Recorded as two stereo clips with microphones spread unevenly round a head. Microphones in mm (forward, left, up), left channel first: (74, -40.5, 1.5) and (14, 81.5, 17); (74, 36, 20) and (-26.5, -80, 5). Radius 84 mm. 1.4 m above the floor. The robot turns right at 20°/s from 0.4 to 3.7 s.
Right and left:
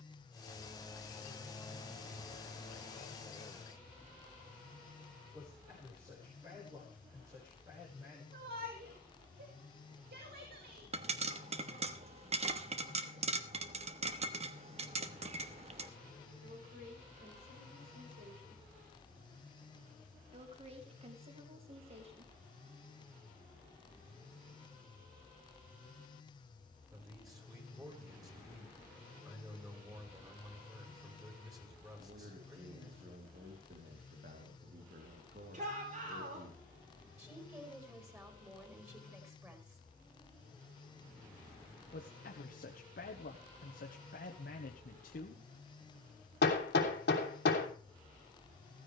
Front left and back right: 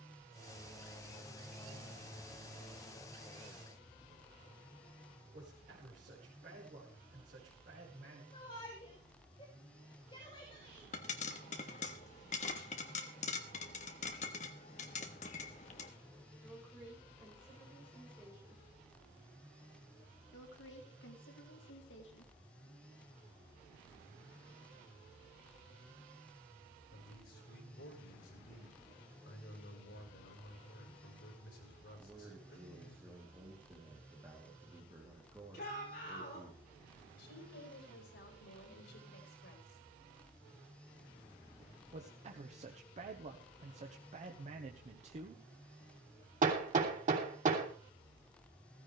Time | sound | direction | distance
5.3 | a man speaking | straight behind | 4.5 m
8.3 | a shout | 110° left | 2.5 m
10.9 | a pop | 90° left | 1.2 m
16.4 | a woman speaking | 145° left | 6.5 m
20.3 | a woman speaking | 70° left | 2.5 m
26.9 | a man speaking | 50° left | 5 m
32.0 | a man speaking | 155° left | 3 m
35.5 | a shout | 90° left | 5.5 m
37.2 | a woman speaking | 45° left | 4.5 m
41.9 | a man speaking | 90° right | 1.2 m
46.4 | hammering | 90° right | 3 m